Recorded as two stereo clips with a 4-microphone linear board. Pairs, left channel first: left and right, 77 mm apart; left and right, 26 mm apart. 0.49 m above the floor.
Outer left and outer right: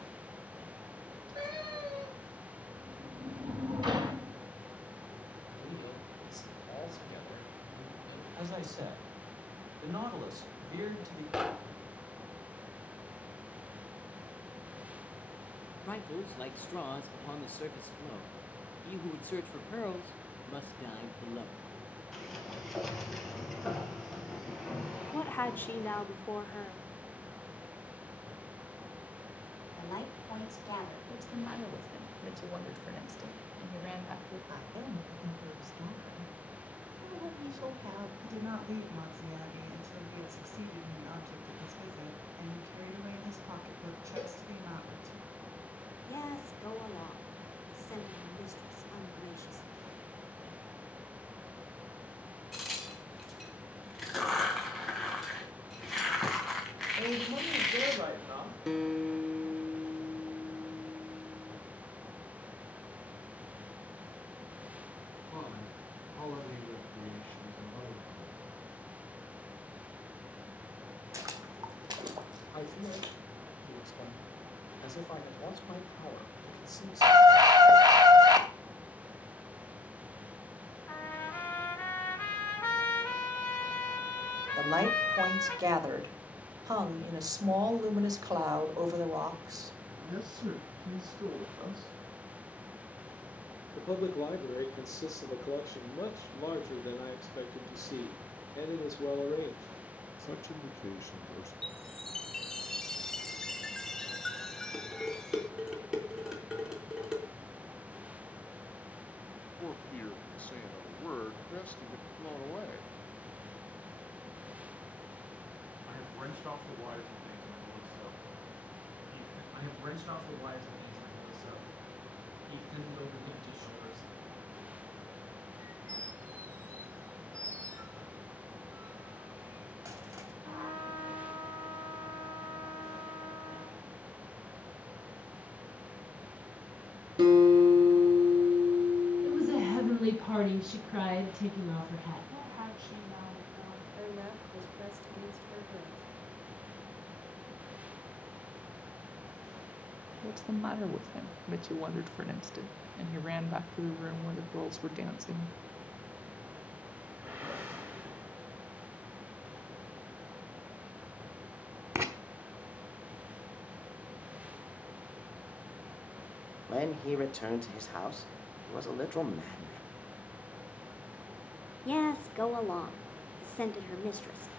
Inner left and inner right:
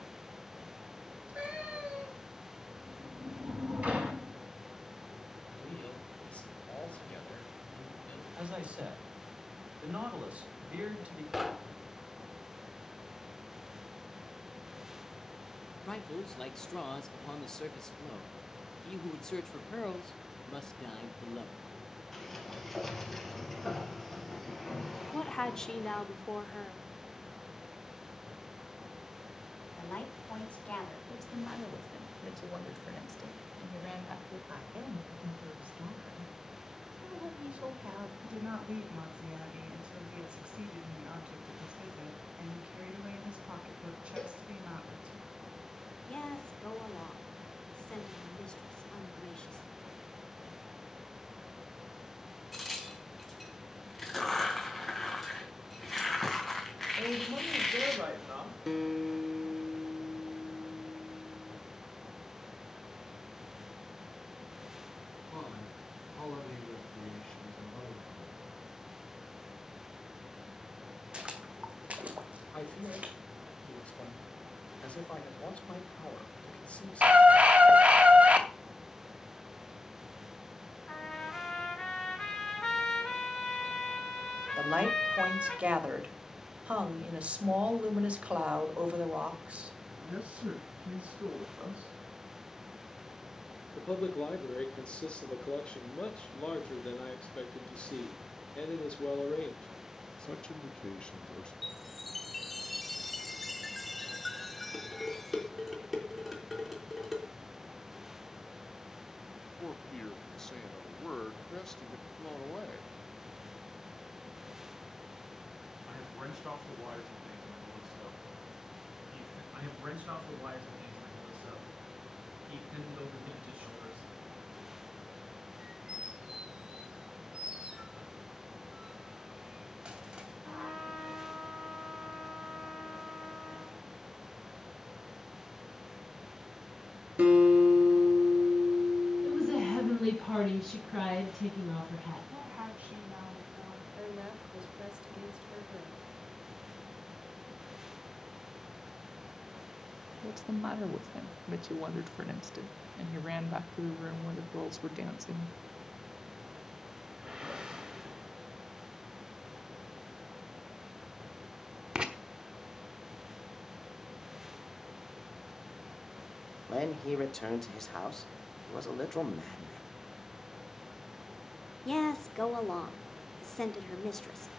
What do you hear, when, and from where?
1.0 s a cat meowing: 85° right, 5 m
2.7 s a sliding door: 75° right (ahead or behind), 6 m
5.5 s a man speaking: 60° left (ahead or behind), 2.5 m
8.4 s a man speaking: 60° right (ahead or behind), 2.5 m
11.3 s knocking: 10° right (ahead or behind), 0.6 m
15.9 s a man speaking: 20° left (ahead or behind), 0.9 m
22.1 s a sliding door: 5° left (ahead or behind), 3 m
25.1 s a woman speaking: 25° left (ahead or behind), 0.9 m
29.8 s a woman speaking: 50° left (ahead or behind), 4 m
31.1 s a woman speaking: 5° left (ahead or behind), 2 m
34.5 s a woman speaking: 60° right (ahead or behind), 1.5 m
38.2 s a woman speaking: 45° right (ahead or behind), 3 m
44.2 s a cowbell: 20° left (ahead or behind), 2.5 m
46.1 s a woman speaking: 40° left (ahead or behind), 1.5 m
52.5 s a crack: centre (ahead or behind), 3 m
57.0 s a woman speaking: 65° right (ahead or behind), 2.5 m
58.7 s a guitar: 5° right (ahead or behind), 0.5 m
65.3 s a man speaking: 25° left (ahead or behind), 6 m
71.1 s footsteps: 45° right (ahead or behind), 1.9 m; by 73.1 s 65° right (ahead or behind), 2 m
72.5 s a man speaking: 55° left (ahead or behind), 1.8 m
77.0 s a scream: 60° right (ahead or behind), 2.5 m
80.9 s a trumpet: 25° left (ahead or behind), 5 m
84.6 s a woman speaking: 55° right (ahead or behind), 1.8 m
89.8 s a man speaking: 75° right (ahead or behind), 5 m
93.8 s a man speaking: 50° left (ahead or behind), 1.1 m
100.2 s a man speaking: 40° left (ahead or behind), 0.8 m
101.6 s a chime: 5° left (ahead or behind), 0.8 m
104.7 s dishes clattering: 5° right (ahead or behind), 4 m
109.6 s a man speaking: 20° left (ahead or behind), 0.7 m
115.8 s a man speaking: 20° right (ahead or behind), 3 m
119.5 s a man speaking: 70° right (ahead or behind), 5 m
125.6 s a squeak: 45° right (ahead or behind), 2 m
130.4 s a trumpet: 45° right (ahead or behind), 3 m
137.2 s a guitar: 75° right (ahead or behind), 3 m
139.2 s a woman speaking: 5° right (ahead or behind), 3.5 m
142.3 s a woman speaking: 75° right (ahead or behind), 5.5 m
144.0 s a woman speaking: 35° right (ahead or behind), 1.8 m
150.2 s a woman speaking: 10° right (ahead or behind), 0.7 m
157.2 s a whoosh: 25° right (ahead or behind), 1.7 m
161.9 s writing: 35° right (ahead or behind), 1.3 m
166.7 s a man speaking: 15° left (ahead or behind), 1.1 m
171.8 s a woman speaking: 20° left (ahead or behind), 1.0 m